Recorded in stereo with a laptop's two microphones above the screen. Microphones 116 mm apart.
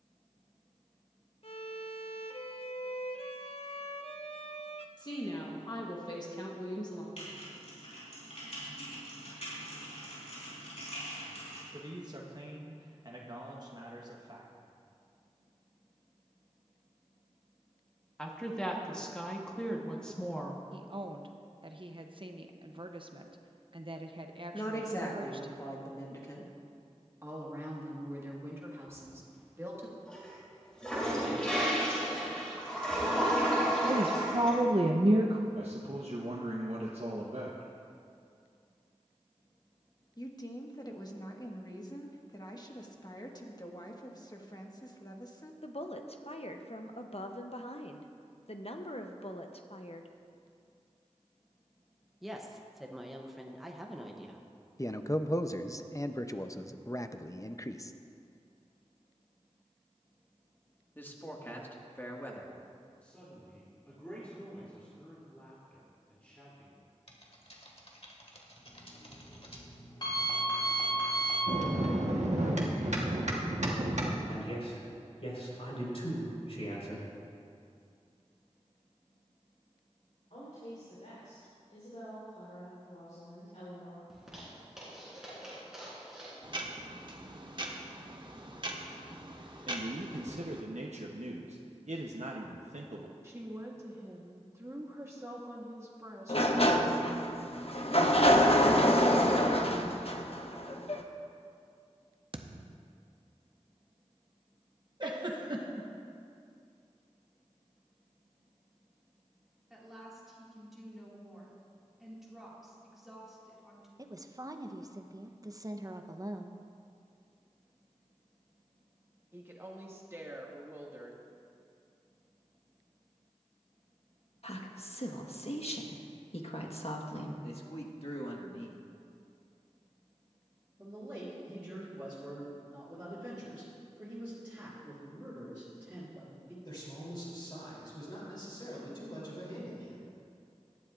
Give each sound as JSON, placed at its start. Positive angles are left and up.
{"t": 1.4, "sound": "a violin", "side_deg": 55, "distance_m": 0.6}
{"t": 5.0, "sound": "a woman speaking", "side_deg": 35, "distance_m": 1.1}
{"t": 7.2, "sound": "typing on a keyboard", "side_deg": 70, "distance_m": 4.0}
{"t": 11.7, "sound": "a man speaking", "side_deg": -35, "distance_m": 1.2}
{"t": 18.2, "sound": "a woman speaking", "side_deg": 5, "distance_m": 1.2}
{"t": 20.7, "sound": "a woman speaking", "side_deg": -45, "distance_m": 0.7}
{"t": 24.5, "sound": "a woman speaking", "side_deg": 30, "distance_m": 1.4}
{"t": 27.2, "sound": "a woman speaking", "side_deg": -25, "distance_m": 1.6}
{"t": 28.9, "sound": "a toilet flushing", "side_deg": 10, "distance_m": 2.5}
{"t": 33.9, "sound": "a woman speaking", "side_deg": -50, "distance_m": 0.6}
{"t": 35.5, "sound": "a man speaking", "side_deg": -60, "distance_m": 0.9}
{"t": 40.2, "sound": "a woman speaking", "side_deg": 35, "distance_m": 1.4}
{"t": 45.6, "sound": "a woman speaking", "side_deg": 60, "distance_m": 0.7}
{"t": 52.2, "sound": "a woman speaking", "side_deg": 0, "distance_m": 0.7}
{"t": 54.8, "sound": "a man speaking", "side_deg": 30, "distance_m": 0.6}
{"t": 61.0, "sound": "a man speaking", "side_deg": 15, "distance_m": 1.7}
{"t": 63.0, "sound": "a man speaking", "side_deg": 10, "distance_m": 3.0}
{"t": 67.1, "sound": "typing on a keyboard", "side_deg": 55, "distance_m": 1.8}
{"t": 68.6, "sound": "an alarm clock", "side_deg": 40, "distance_m": 3.5}
{"t": 71.5, "sound": "a bell", "side_deg": -85, "distance_m": 1.3}
{"t": 74.3, "sound": "a man speaking", "side_deg": 60, "distance_m": 4.5}
{"t": 80.3, "sound": "a woman speaking", "side_deg": 85, "distance_m": 4.0}
{"t": 84.1, "sound": "a zipper", "side_deg": -5, "distance_m": 3.5}
{"t": 86.4, "sound": "ticking", "side_deg": -40, "distance_m": 0.9}
{"t": 89.7, "sound": "a man speaking", "side_deg": -75, "distance_m": 0.8}
{"t": 93.2, "sound": "a woman speaking", "side_deg": -25, "distance_m": 1.1}
{"t": 96.3, "sound": "a sliding door", "side_deg": 55, "distance_m": 0.8}
{"t": 102.3, "sound": "a thud", "side_deg": -45, "distance_m": 0.6}
{"t": 105.0, "sound": "a giggle", "side_deg": -40, "distance_m": 0.9}
{"t": 109.7, "sound": "a woman speaking", "side_deg": 0, "distance_m": 2.0}
{"t": 114.0, "sound": "a woman speaking", "side_deg": -30, "distance_m": 0.8}
{"t": 119.3, "sound": "a woman speaking", "side_deg": -20, "distance_m": 1.9}
{"t": 124.4, "sound": "a woman speaking", "side_deg": 60, "distance_m": 1.3}
{"t": 127.4, "sound": "a man speaking", "side_deg": 60, "distance_m": 1.6}
{"t": 130.8, "sound": "a man speaking", "side_deg": -15, "distance_m": 5.0}
{"t": 136.7, "sound": "a man speaking", "side_deg": 40, "distance_m": 3.0}